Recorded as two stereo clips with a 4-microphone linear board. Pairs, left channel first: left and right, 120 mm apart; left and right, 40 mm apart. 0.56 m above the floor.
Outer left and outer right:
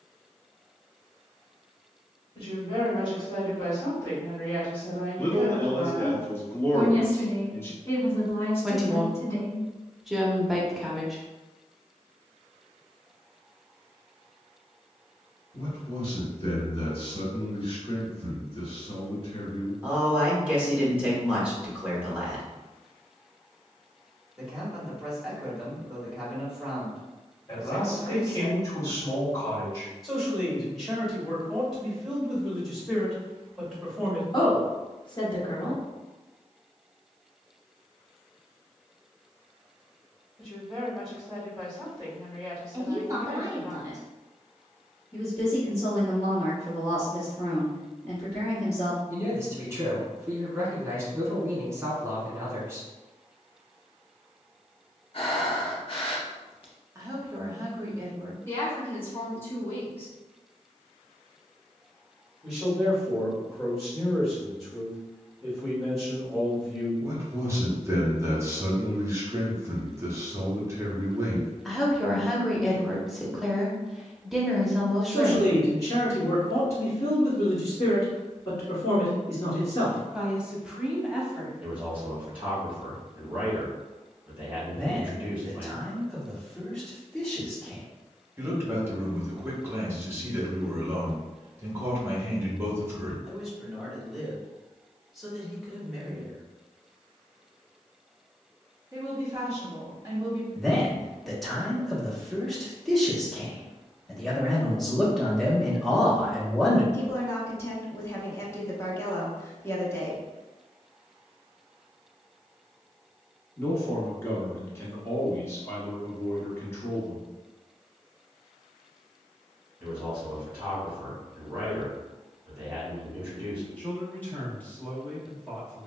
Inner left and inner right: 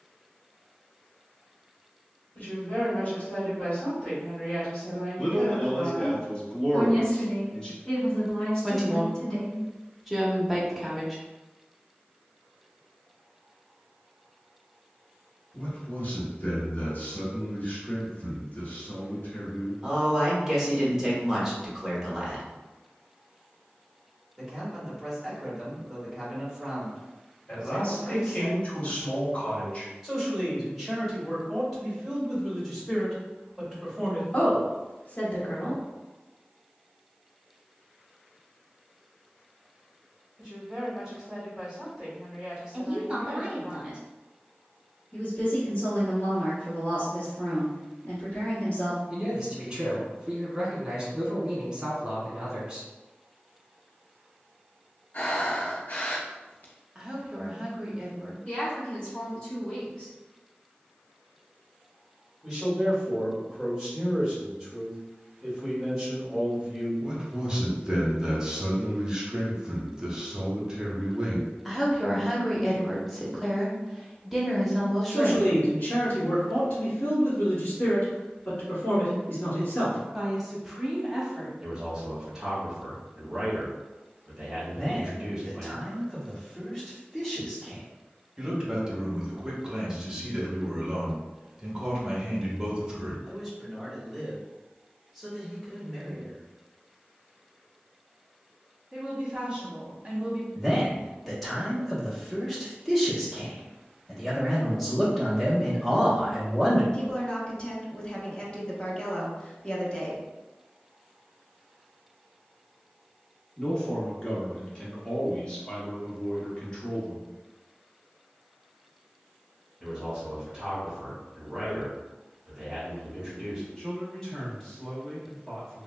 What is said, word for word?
Je suis very much excited by something, Henrietta said, "I Little can't, Ella's uh" death was Born glorious, yesterday. and she It was a life Twenty more. story today. German baked cabbage. What was it then that suddenly strengthened this solitary... Oh, I guess he didn't take much, declared the lad. The camp and the press echoed them, though the cabinet frowned. At last they came to a small cottage. Social aid and charity work ought to be filled with religious spirit, but to perform it... Oh, said the colonel. You're very much excited by something, Henrietta said. And you I thought that I had done it. He was busy consoling a monarch for the loss of his throne, and preparing himself... He knew this to be true, for you could recognize an overweening self-love in others. I hope you are hungry, Edward. The Africans formed two wings. We shall therefore approach nearer to the truth if we mention all of you. What was it then that suddenly strengthened this solitary link? I hope you are hungry, Edward, said Clara. Dinner is almost ready. Social aid and charity work ought to be filled with religious spirit, but to perform it is not itself. By a supreme effort. There was also a photographer and writer, but they hadn't been then, introduced the when... time of the first fishes came. He looked about the room with a quick glance to see that we were alone, then caught my hand in both of hers. I wish Bernard had lived, so that he could have married her. They will be fashionable, and will be... Then, the time of the first fishes came, and the other animals looked on them in awe and wonder. People are not content with having emptied the Bargello the other day. No form of government can always either avoid or control them. There was also a photographer and writer, but they hadn't been introduced. Children returned slowly and thoughtfully.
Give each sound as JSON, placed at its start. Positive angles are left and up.
{"t": 2.4, "sound": "a woman speaking", "side_deg": 45, "distance_m": 1.3}
{"t": 5.2, "sound": "a man speaking", "side_deg": 20, "distance_m": 1.0}
{"t": 6.7, "sound": "a woman speaking", "side_deg": 20, "distance_m": 1.3}
{"t": 8.6, "sound": "a woman speaking", "side_deg": 0, "distance_m": 0.6}
{"t": 15.5, "sound": "a man speaking", "side_deg": 40, "distance_m": 1.5}
{"t": 19.8, "sound": "a man speaking", "side_deg": -10, "distance_m": 1.1}
{"t": 24.4, "sound": "a man speaking", "side_deg": -5, "distance_m": 1.2}
{"t": 27.5, "sound": "a man speaking", "side_deg": 25, "distance_m": 1.7}
{"t": 30.0, "sound": "a man speaking", "side_deg": 0, "distance_m": 1.9}
{"t": 34.3, "sound": "a woman speaking", "side_deg": 40, "distance_m": 0.8}
{"t": 40.4, "sound": "a woman speaking", "side_deg": 0, "distance_m": 2.0}
{"t": 42.7, "sound": "a woman speaking", "side_deg": -30, "distance_m": 1.0}
{"t": 45.1, "sound": "a woman speaking", "side_deg": 25, "distance_m": 1.1}
{"t": 49.1, "sound": "a man speaking", "side_deg": -20, "distance_m": 1.2}
{"t": 55.1, "sound": "breathing", "side_deg": 45, "distance_m": 0.6}
{"t": 57.0, "sound": "a woman speaking", "side_deg": -20, "distance_m": 0.7}
{"t": 58.5, "sound": "a woman speaking", "side_deg": 20, "distance_m": 1.7}
{"t": 62.4, "sound": "a man speaking", "side_deg": 0, "distance_m": 1.6}
{"t": 67.0, "sound": "a man speaking", "side_deg": -20, "distance_m": 0.7}
{"t": 71.7, "sound": "a woman speaking", "side_deg": 0, "distance_m": 0.8}
{"t": 75.1, "sound": "a man speaking", "side_deg": 35, "distance_m": 1.3}
{"t": 80.1, "sound": "a woman speaking", "side_deg": -5, "distance_m": 0.8}
{"t": 81.6, "sound": "a man speaking", "side_deg": -15, "distance_m": 1.8}
{"t": 84.7, "sound": "a man speaking", "side_deg": 15, "distance_m": 1.6}
{"t": 88.4, "sound": "a man speaking", "side_deg": -15, "distance_m": 0.9}
{"t": 93.2, "sound": "a man speaking", "side_deg": 0, "distance_m": 1.3}
{"t": 98.9, "sound": "a woman speaking", "side_deg": -25, "distance_m": 1.3}
{"t": 100.5, "sound": "a man speaking", "side_deg": 0, "distance_m": 0.9}
{"t": 106.9, "sound": "a woman speaking", "side_deg": 25, "distance_m": 0.7}
{"t": 113.6, "sound": "a man speaking", "side_deg": 20, "distance_m": 0.8}
{"t": 119.8, "sound": "a man speaking", "side_deg": -10, "distance_m": 2.0}
{"t": 123.8, "sound": "a man speaking", "side_deg": 15, "distance_m": 0.8}